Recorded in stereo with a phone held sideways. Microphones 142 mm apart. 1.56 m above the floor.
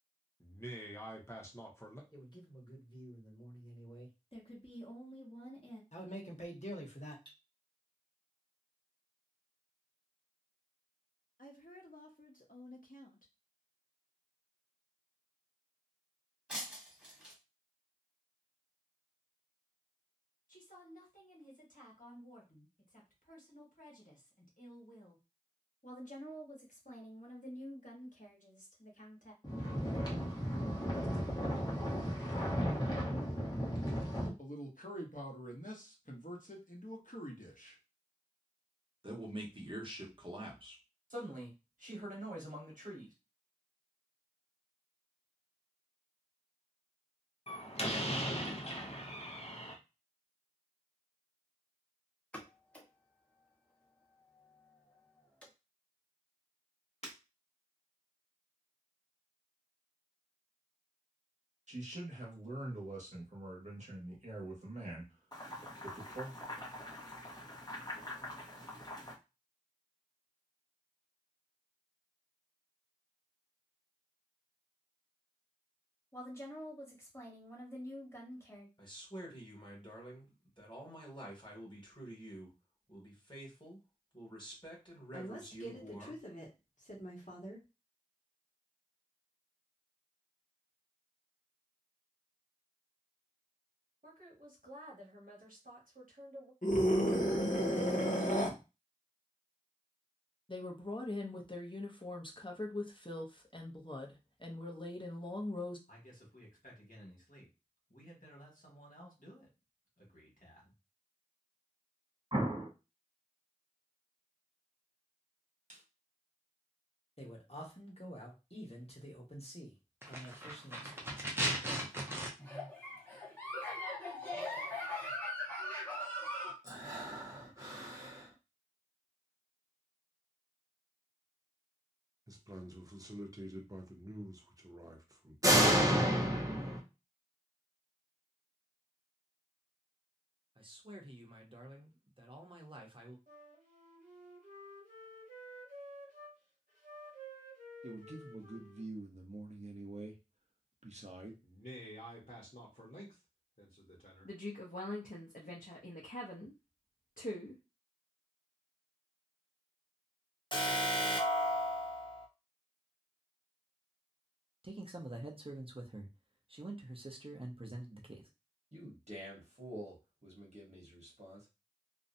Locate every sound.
0.4 s a man speaking: 20° left (ahead or behind), 0.8 m
2.1 s a man speaking: 30° left (ahead or behind), 1.2 m
4.3 s a woman speaking: 40° left (ahead or behind), 0.8 m
5.9 s a man speaking: 55° left (ahead or behind), 0.8 m
7.2 s cutlery clinking: 35° right (ahead or behind), 1.0 m
11.4 s a woman speaking: 75° left (ahead or behind), 0.7 m
16.5 s breaking glass: 10° right (ahead or behind), 1.1 m
20.5 s a woman speaking: 70° left (ahead or behind), 1.2 m
25.8 s a woman speaking: 65° left (ahead or behind), 1.0 m
29.4 s snoring: 25° left (ahead or behind), 0.8 m
34.4 s a man speaking: 70° left (ahead or behind), 0.8 m
39.0 s a man speaking: 40° right (ahead or behind), 0.8 m
41.1 s a man speaking: 70° right (ahead or behind), 1.2 m
47.5 s a door slam: 45° left (ahead or behind), 0.5 m
52.3 s a pop: 10° left (ahead or behind), 0.6 m
57.0 s breaking glass: 50° left (ahead or behind), 1.2 m
61.7 s a man speaking: 60° right (ahead or behind), 0.9 m
65.3 s boiling: 25° left (ahead or behind), 0.8 m
76.1 s a woman speaking: 20° left (ahead or behind), 1.1 m
78.8 s a man speaking: 35° left (ahead or behind), 1.2 m
85.1 s a woman speaking: 60° left (ahead or behind), 0.9 m
94.0 s a woman speaking: 80° right, 1.2 m
96.6 s a scream: 70° left (ahead or behind), 1.2 m
100.5 s a woman speaking: 35° left (ahead or behind), 0.6 m
105.9 s a man speaking: 70° left (ahead or behind), 1.2 m
112.3 s an explosion: 40° right (ahead or behind), 1.8 m
115.7 s a snare drum: 65° right (ahead or behind), 0.8 m
117.2 s a man speaking: 45° left (ahead or behind), 0.9 m
120.0 s tearing paper: 15° right (ahead or behind), 0.5 m
122.4 s a giggle: 10° left (ahead or behind), 0.7 m
126.6 s breathing: 20° right (ahead or behind), 0.9 m
132.3 s a man speaking: 25° right (ahead or behind), 0.6 m
135.4 s a door slam: 25° right (ahead or behind), 0.6 m
140.6 s a man speaking: 35° right (ahead or behind), 0.7 m
143.3 s a flute: 65° right (ahead or behind), 1.0 m
147.8 s a man speaking: 55° right (ahead or behind), 0.7 m
151.4 s a man speaking: 65° left (ahead or behind), 0.7 m
154.2 s a woman speaking: 75° left (ahead or behind), 0.6 m
160.5 s an alarm: 35° left (ahead or behind), 0.7 m
164.6 s a man speaking: 40° right (ahead or behind), 0.5 m
168.7 s a man speaking: 55° right (ahead or behind), 1.0 m